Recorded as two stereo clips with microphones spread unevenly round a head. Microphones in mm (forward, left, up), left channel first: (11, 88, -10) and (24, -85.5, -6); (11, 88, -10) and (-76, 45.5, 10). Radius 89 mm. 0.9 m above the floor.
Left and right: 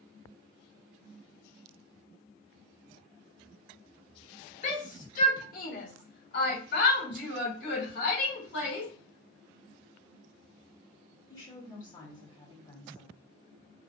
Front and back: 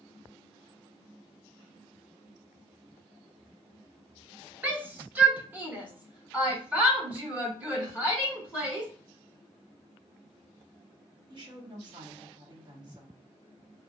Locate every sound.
4.6 s a shout: 125° left, 1.2 m; by 8.9 s 130° left, 3.5 m
11.3 s a woman speaking: 165° left, 2.5 m